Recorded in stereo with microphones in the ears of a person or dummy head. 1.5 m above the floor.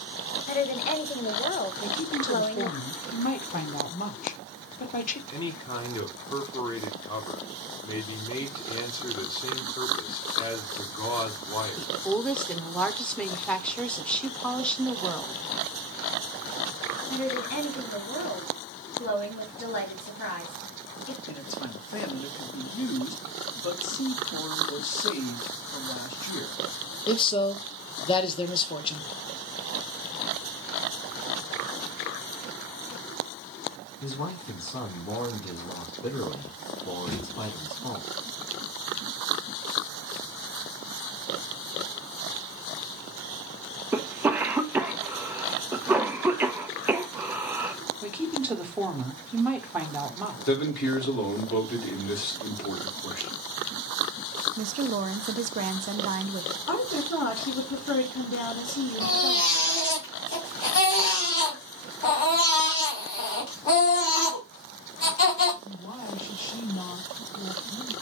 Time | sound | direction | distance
0.5 | a woman speaking | 45° left (ahead or behind) | 0.6 m
1.8 | a woman speaking | 40° left (ahead or behind) | 0.8 m
5.3 | a man speaking | 30° left (ahead or behind) | 0.8 m
11.8 | a woman speaking | 10° left (ahead or behind) | 0.7 m
17.1 | a woman speaking | 45° left (ahead or behind) | 3 m
21.3 | a man speaking | 65° left (ahead or behind) | 1.1 m
27.1 | a man speaking | 25° left (ahead or behind) | 0.7 m
34.0 | a man speaking | 65° left (ahead or behind) | 3.5 m
37.1 | a thud | 50° left (ahead or behind) | 4.5 m
43.9 | a cough | 10° right (ahead or behind) | 0.7 m
48.0 | a woman speaking | 10° right (ahead or behind) | 1.1 m
50.5 | a man speaking | 65° left (ahead or behind) | 1.8 m
54.6 | a woman speaking | 40° right (ahead or behind) | 0.6 m
56.7 | a woman speaking | 70° left (ahead or behind) | 3.5 m
59.0 | a baby crying | 45° left (ahead or behind) | 3.5 m
65.6 | a woman speaking | 55° left (ahead or behind) | 3.5 m